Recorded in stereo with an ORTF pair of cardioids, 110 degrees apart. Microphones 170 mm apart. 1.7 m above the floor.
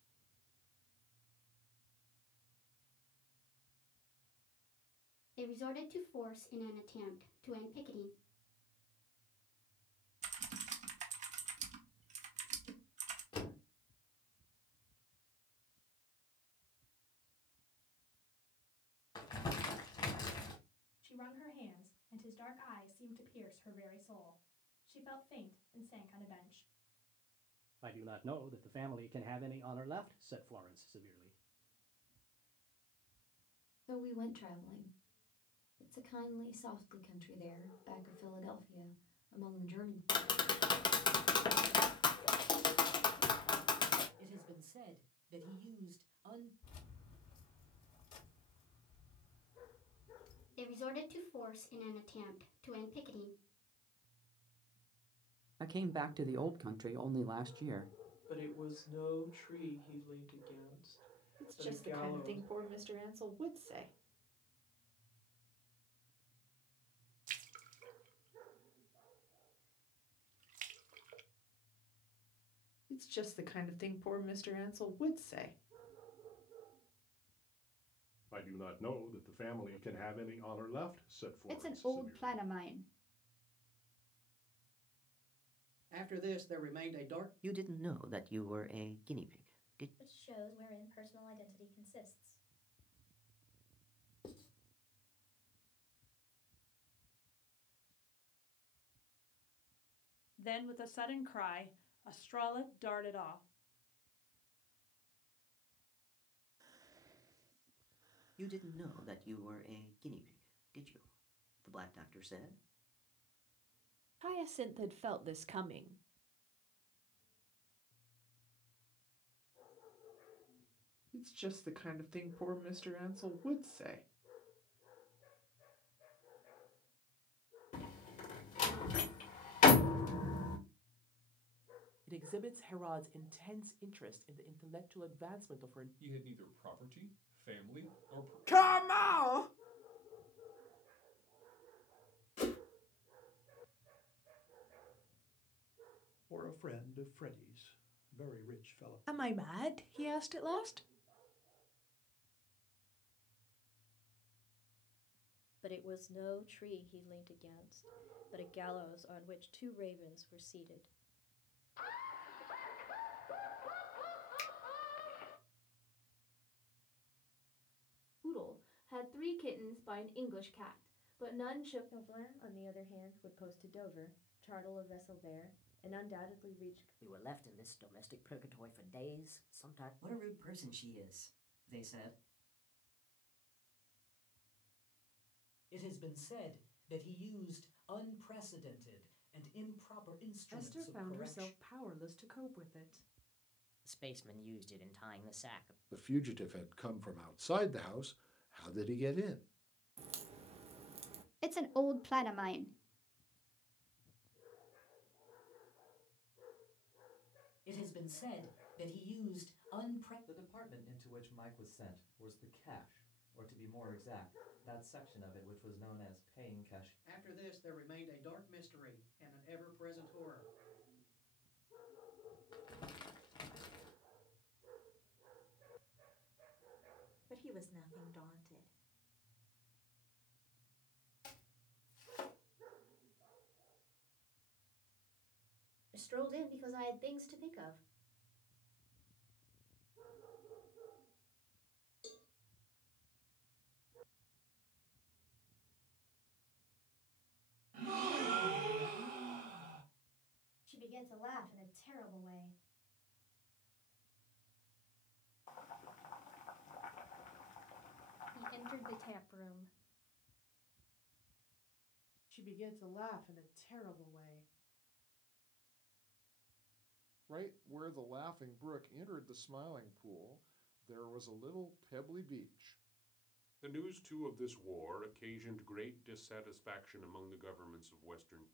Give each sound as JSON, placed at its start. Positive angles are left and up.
{"t": 5.4, "sound": "a woman speaking", "azimuth_deg": 65, "distance_m": 2.0}
{"t": 10.2, "sound": "typing on a keyboard", "azimuth_deg": -45, "distance_m": 1.1}
{"t": 13.3, "sound": "a door slam", "azimuth_deg": 35, "distance_m": 1.6}
{"t": 19.1, "sound": "crumpling", "azimuth_deg": 25, "distance_m": 1.8}
{"t": 21.0, "sound": "a woman speaking", "azimuth_deg": 35, "distance_m": 1.9}
{"t": 27.8, "sound": "a man speaking", "azimuth_deg": -30, "distance_m": 0.6}
{"t": 33.9, "sound": "a woman speaking", "azimuth_deg": 60, "distance_m": 2.5}
{"t": 40.1, "sound": "tapping", "azimuth_deg": 25, "distance_m": 0.8}
{"t": 44.2, "sound": "a man speaking", "azimuth_deg": -60, "distance_m": 1.3}
{"t": 46.6, "sound": "keys jangling", "azimuth_deg": 55, "distance_m": 2.5}
{"t": 50.6, "sound": "a woman speaking", "azimuth_deg": 50, "distance_m": 2.5}
{"t": 55.6, "sound": "a man speaking", "azimuth_deg": -25, "distance_m": 0.8}
{"t": 58.3, "sound": "a woman speaking", "azimuth_deg": 60, "distance_m": 2.5}
{"t": 61.4, "sound": "a woman speaking", "azimuth_deg": -35, "distance_m": 1.4}
{"t": 67.3, "sound": "a splash", "azimuth_deg": -55, "distance_m": 0.6}
{"t": 72.9, "sound": "a woman speaking", "azimuth_deg": 70, "distance_m": 1.1}
{"t": 78.3, "sound": "a man speaking", "azimuth_deg": 15, "distance_m": 0.8}
{"t": 81.5, "sound": "a woman speaking", "azimuth_deg": 0, "distance_m": 0.8}
{"t": 85.9, "sound": "a man speaking", "azimuth_deg": -55, "distance_m": 1.4}
{"t": 87.4, "sound": "a man speaking", "azimuth_deg": -5, "distance_m": 0.5}
{"t": 90.0, "sound": "a woman speaking", "azimuth_deg": 40, "distance_m": 2.0}
{"t": 94.2, "sound": "writing", "azimuth_deg": 30, "distance_m": 1.6}
{"t": 100.4, "sound": "a woman speaking", "azimuth_deg": 55, "distance_m": 0.8}
{"t": 106.6, "sound": "whispering", "azimuth_deg": -20, "distance_m": 0.5}
{"t": 108.4, "sound": "a man speaking", "azimuth_deg": 0, "distance_m": 1.0}
{"t": 114.2, "sound": "a woman speaking", "azimuth_deg": -40, "distance_m": 0.8}
{"t": 121.1, "sound": "a woman speaking", "azimuth_deg": -5, "distance_m": 1.1}
{"t": 127.7, "sound": "a door slam", "azimuth_deg": 50, "distance_m": 2.0}
{"t": 132.1, "sound": "a woman speaking", "azimuth_deg": -10, "distance_m": 0.8}
{"t": 136.0, "sound": "a man speaking", "azimuth_deg": -50, "distance_m": 1.8}
{"t": 138.5, "sound": "a shout", "azimuth_deg": 15, "distance_m": 0.9}
{"t": 142.4, "sound": "a whoosh", "azimuth_deg": 45, "distance_m": 2.0}
{"t": 146.3, "sound": "a man speaking", "azimuth_deg": 50, "distance_m": 1.0}
{"t": 149.1, "sound": "a woman speaking", "azimuth_deg": 0, "distance_m": 0.8}
{"t": 155.6, "sound": "a woman speaking", "azimuth_deg": 45, "distance_m": 0.6}
{"t": 161.8, "sound": "laughter", "azimuth_deg": 60, "distance_m": 0.7}
{"t": 164.4, "sound": "a finger snap", "azimuth_deg": 45, "distance_m": 1.9}
{"t": 168.2, "sound": "a woman speaking", "azimuth_deg": 10, "distance_m": 1.4}
{"t": 171.9, "sound": "a woman speaking", "azimuth_deg": 45, "distance_m": 1.2}
{"t": 177.0, "sound": "a man speaking", "azimuth_deg": 15, "distance_m": 0.8}
{"t": 180.0, "sound": "a man speaking", "azimuth_deg": -60, "distance_m": 2.5}
{"t": 185.7, "sound": "a man speaking", "azimuth_deg": 40, "distance_m": 2.0}
{"t": 190.5, "sound": "a woman speaking", "azimuth_deg": 0, "distance_m": 0.8}
{"t": 193.8, "sound": "a man speaking", "azimuth_deg": 0, "distance_m": 0.7}
{"t": 195.9, "sound": "a man speaking", "azimuth_deg": 0, "distance_m": 0.7}
{"t": 200.0, "sound": "a crack", "azimuth_deg": -35, "distance_m": 0.9}
{"t": 201.4, "sound": "a woman speaking", "azimuth_deg": 0, "distance_m": 0.5}
{"t": 207.7, "sound": "a man speaking", "azimuth_deg": 55, "distance_m": 2.5}
{"t": 210.3, "sound": "a man speaking", "azimuth_deg": 35, "distance_m": 1.5}
{"t": 217.1, "sound": "a man speaking", "azimuth_deg": 60, "distance_m": 2.5}
{"t": 222.5, "sound": "crumpling", "azimuth_deg": 25, "distance_m": 1.0}
{"t": 227.3, "sound": "a woman speaking", "azimuth_deg": 5, "distance_m": 1.4}
{"t": 231.2, "sound": "chopping", "azimuth_deg": 55, "distance_m": 1.9}
{"t": 235.9, "sound": "a woman speaking", "azimuth_deg": -60, "distance_m": 1.9}
{"t": 242.0, "sound": "a cowbell", "azimuth_deg": 30, "distance_m": 1.4}
{"t": 247.7, "sound": "a gasp", "azimuth_deg": -60, "distance_m": 2.0}
{"t": 250.7, "sound": "a woman speaking", "azimuth_deg": 50, "distance_m": 3.0}
{"t": 255.5, "sound": "boiling", "azimuth_deg": 50, "distance_m": 1.0}
{"t": 258.4, "sound": "a woman speaking", "azimuth_deg": 20, "distance_m": 0.9}
{"t": 262.3, "sound": "a woman speaking", "azimuth_deg": 50, "distance_m": 1.4}
{"t": 267.3, "sound": "a man speaking", "azimuth_deg": -25, "distance_m": 0.8}
{"t": 273.6, "sound": "a man speaking", "azimuth_deg": 0, "distance_m": 1.2}